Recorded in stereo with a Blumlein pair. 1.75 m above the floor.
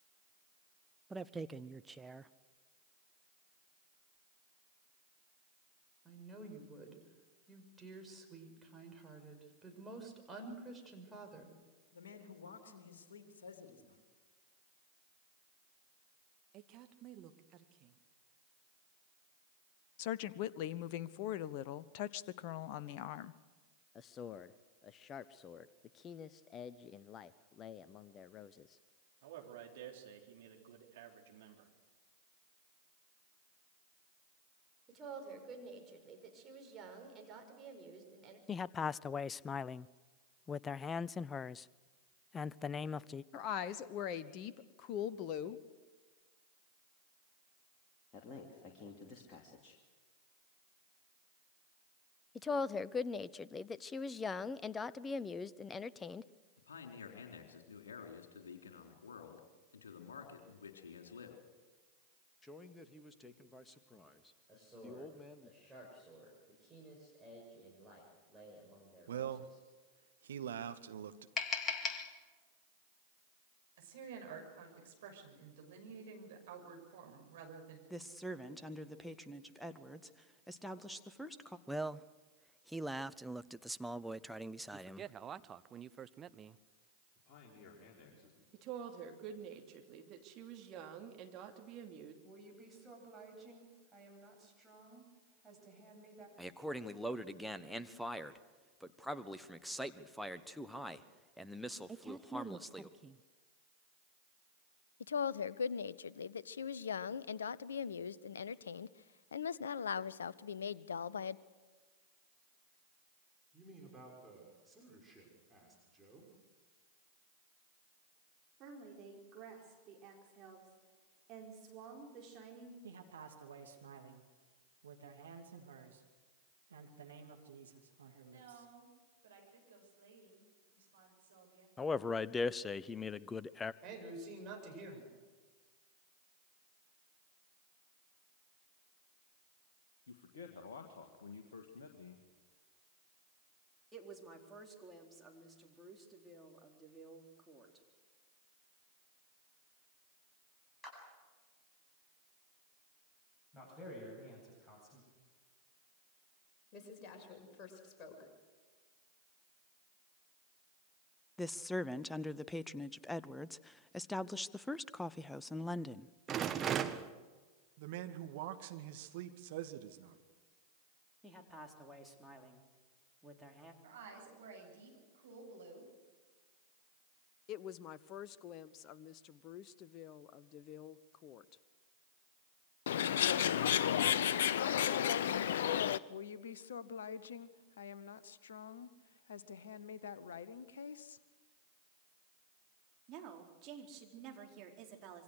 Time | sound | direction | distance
1.1 | a man speaking | 10° right | 0.7 m
6.0 | a woman speaking | 10° right | 6 m
11.9 | a man speaking | 60° left | 3 m
16.5 | a woman speaking | 35° right | 1.9 m
20.0 | a woman speaking | 45° left | 0.8 m
23.9 | a man speaking | 30° left | 0.7 m
29.2 | a man speaking | 55° right | 4 m
34.9 | a woman speaking | 25° right | 6 m
38.5 | a man speaking | 20° left | 0.5 m
43.3 | a woman speaking | 40° left | 0.9 m
48.1 | a man speaking | 30° left | 3 m
52.4 | a woman speaking | 20° left | 0.7 m
56.6 | a man speaking | 65° left | 3.5 m
62.4 | a man speaking | 15° left | 1.9 m
64.5 | a man speaking | 10° right | 6.5 m
69.1 | a man speaking | 65° right | 1.3 m
71.4 | tapping | 25° left | 2.5 m
73.8 | a woman speaking | 55° right | 6 m
77.9 | a woman speaking | 5° left | 1.6 m
81.7 | a man speaking | straight ahead | 0.7 m
84.7 | a man speaking | 20° right | 0.9 m
87.2 | a man speaking | 35° left | 4.5 m
88.5 | a woman speaking | 35° right | 3 m
92.2 | a woman speaking | 10° right | 9.5 m
96.4 | a man speaking | 5° left | 1.3 m
101.9 | a woman speaking | 15° right | 0.8 m
105.0 | a woman speaking | 65° left | 0.7 m
113.5 | a man speaking | 5° right | 6.5 m
118.6 | a woman speaking | 35° right | 4.5 m
122.8 | a man speaking | 70° right | 2.5 m
128.2 | a woman speaking | 65° right | 8 m
131.8 | a man speaking | 20° left | 0.7 m
133.8 | a man speaking | 35° right | 8 m
140.1 | a man speaking | 60° left | 1.9 m
143.9 | a woman speaking | 10° right | 4 m
150.8 | a clap | straight ahead | 9.5 m
153.5 | a man speaking | straight ahead | 9.5 m
156.7 | a woman speaking | 30° left | 6.5 m
161.4 | a woman speaking | 10° left | 0.7 m
166.3 | a rattle | 25° right | 1.5 m
167.8 | a man speaking | 50° right | 2.0 m
171.2 | a man speaking | straight ahead | 3.5 m
173.8 | a woman speaking | 65° right | 8.5 m
177.5 | a woman speaking | 35° left | 0.9 m
182.9 | a bird | 60° left | 0.5 m
186.1 | a woman speaking | 65° left | 1.1 m
193.1 | a woman speaking | 35° right | 4.5 m